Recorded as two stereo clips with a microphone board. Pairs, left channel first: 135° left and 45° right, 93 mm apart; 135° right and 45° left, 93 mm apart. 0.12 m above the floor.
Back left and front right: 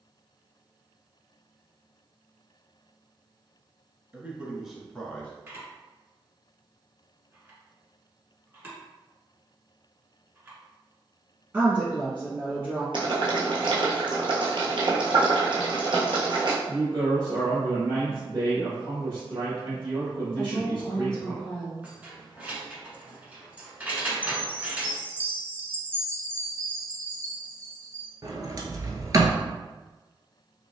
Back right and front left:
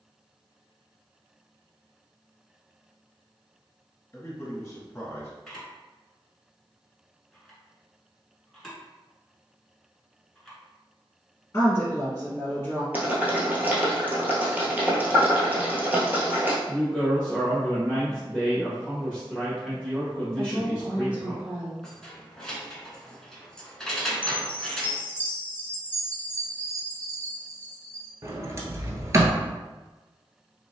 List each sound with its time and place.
4.1 s a man speaking: 100° right, 1.4 m; by 5.3 s 170° right, 1.3 m
5.5 s a camera shutter: 55° right, 1.6 m
11.5 s a woman speaking: 90° right, 1.6 m
12.9 s boiling: 25° right, 1.1 m
16.7 s a woman speaking: 60° right, 1.5 m
20.4 s a woman speaking: 75° left, 1.3 m
21.8 s keys jangling: 70° right, 1.1 m
24.2 s a chime: straight behind, 0.7 m
28.2 s a sliding door: 5° right, 0.6 m